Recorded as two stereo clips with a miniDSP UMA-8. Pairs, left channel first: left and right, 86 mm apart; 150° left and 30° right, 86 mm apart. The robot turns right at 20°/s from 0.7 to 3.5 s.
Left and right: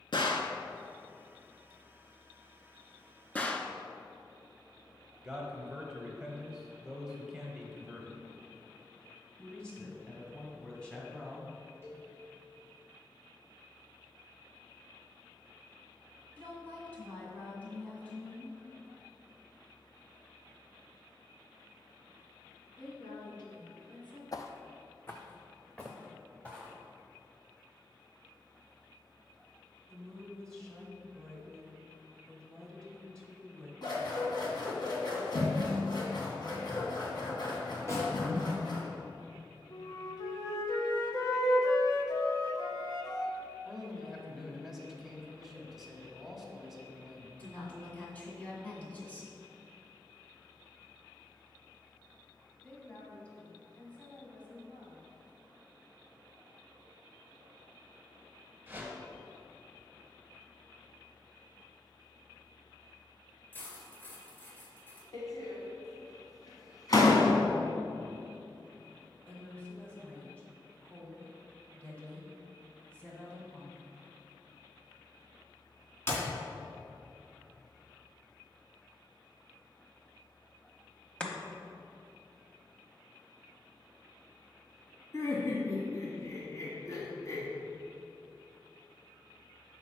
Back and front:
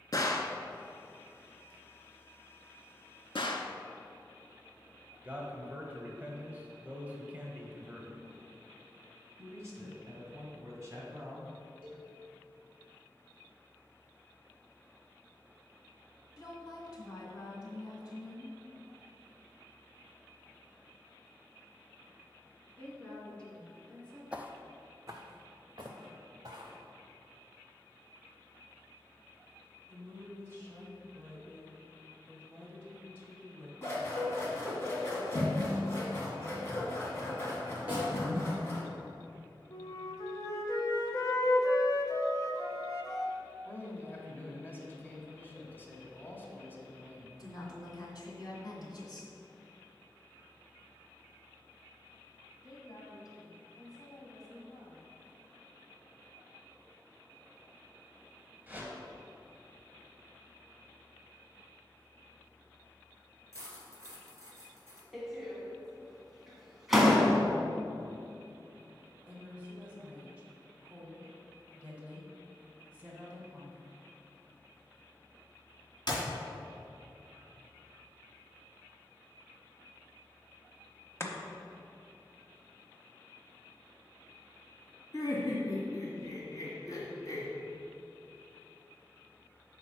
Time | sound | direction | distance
0.1 | a gunshot | 105° left | 0.6 m
5.2 | a man speaking | 25° right | 0.9 m
9.4 | a man speaking | 10° left | 1.9 m
11.8 | a cowbell | 30° left | 2.5 m
16.4 | a woman speaking | 155° left | 2 m
22.8 | a woman speaking | 75° left | 2 m
24.3 | footsteps | 45° left | 0.6 m
29.9 | a woman speaking | 10° left | 1.5 m
33.8 | scissors | 100° left | 2 m
37.9 | a snare drum | 35° left | 2.5 m
39.7 | a flute | 120° left | 0.9 m
43.6 | a man speaking | 175° right | 1.2 m
47.4 | a woman speaking | 155° left | 2.0 m
52.6 | a woman speaking | 155° left | 2.0 m
58.7 | a whoosh | 65° right | 1.6 m
63.5 | cutlery clinking | 20° left | 2 m
65.1 | a door slam | 55° left | 1.2 m
69.3 | a woman speaking | 25° left | 1.7 m
76.1 | a clap | 145° left | 2.5 m
81.2 | chopping | 150° left | 0.9 m
85.1 | laughter | 125° left | 1.6 m